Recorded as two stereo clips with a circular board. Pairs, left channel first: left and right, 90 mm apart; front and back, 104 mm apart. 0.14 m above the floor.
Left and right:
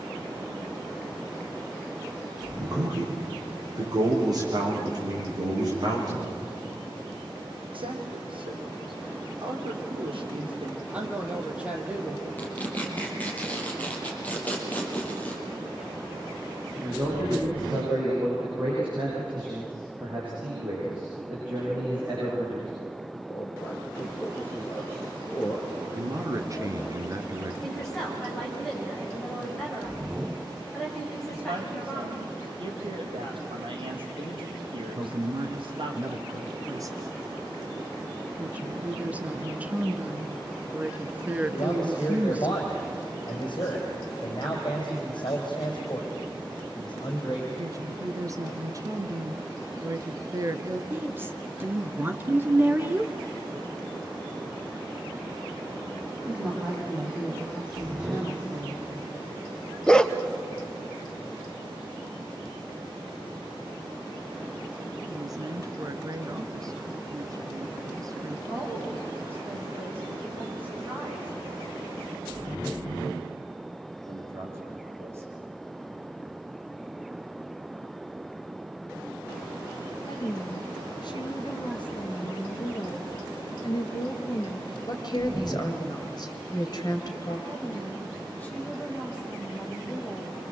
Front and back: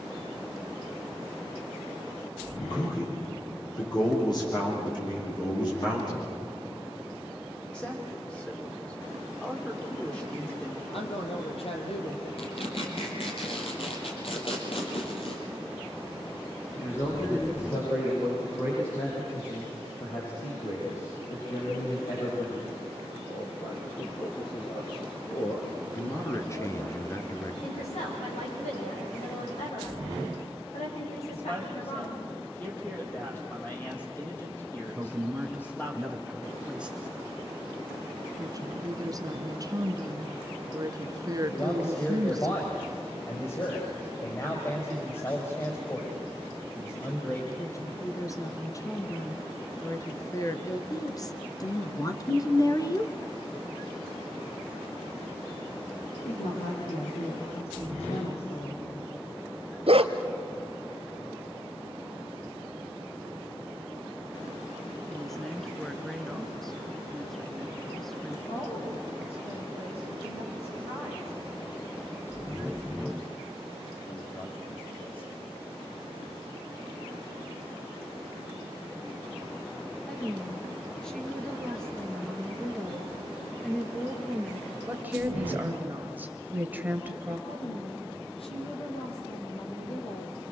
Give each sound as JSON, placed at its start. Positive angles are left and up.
{"t": 2.6, "sound": "a man speaking", "azimuth_deg": -50, "distance_m": 7.0}
{"t": 7.6, "sound": "a man speaking", "azimuth_deg": -75, "distance_m": 5.5}
{"t": 10.9, "sound": "a man speaking", "azimuth_deg": -15, "distance_m": 4.0}
{"t": 12.4, "sound": "tearing paper", "azimuth_deg": 20, "distance_m": 5.0}
{"t": 16.7, "sound": "a man speaking", "azimuth_deg": -20, "distance_m": 8.5}
{"t": 23.3, "sound": "a man speaking", "azimuth_deg": 25, "distance_m": 3.0}
{"t": 25.9, "sound": "a man speaking", "azimuth_deg": -50, "distance_m": 2.0}
{"t": 27.6, "sound": "a woman speaking", "azimuth_deg": 5, "distance_m": 9.5}
{"t": 31.3, "sound": "a man speaking", "azimuth_deg": -70, "distance_m": 5.0}
{"t": 35.0, "sound": "a man speaking", "azimuth_deg": -105, "distance_m": 1.4}
{"t": 38.4, "sound": "a woman speaking", "azimuth_deg": -155, "distance_m": 1.6}
{"t": 41.6, "sound": "a man speaking", "azimuth_deg": 55, "distance_m": 5.0}
{"t": 47.6, "sound": "a woman speaking", "azimuth_deg": -50, "distance_m": 1.8}
{"t": 50.9, "sound": "a woman speaking", "azimuth_deg": -35, "distance_m": 1.5}
{"t": 56.2, "sound": "a woman speaking", "azimuth_deg": -10, "distance_m": 5.0}
{"t": 59.9, "sound": "a dog barking", "azimuth_deg": 170, "distance_m": 1.2}
{"t": 65.1, "sound": "a woman speaking", "azimuth_deg": -85, "distance_m": 1.6}
{"t": 68.5, "sound": "a woman speaking", "azimuth_deg": -20, "distance_m": 9.5}
{"t": 74.1, "sound": "a man speaking", "azimuth_deg": -30, "distance_m": 8.0}
{"t": 80.1, "sound": "a woman speaking", "azimuth_deg": 80, "distance_m": 2.5}
{"t": 84.9, "sound": "a woman speaking", "azimuth_deg": 110, "distance_m": 2.5}
{"t": 87.5, "sound": "a woman speaking", "azimuth_deg": 20, "distance_m": 5.0}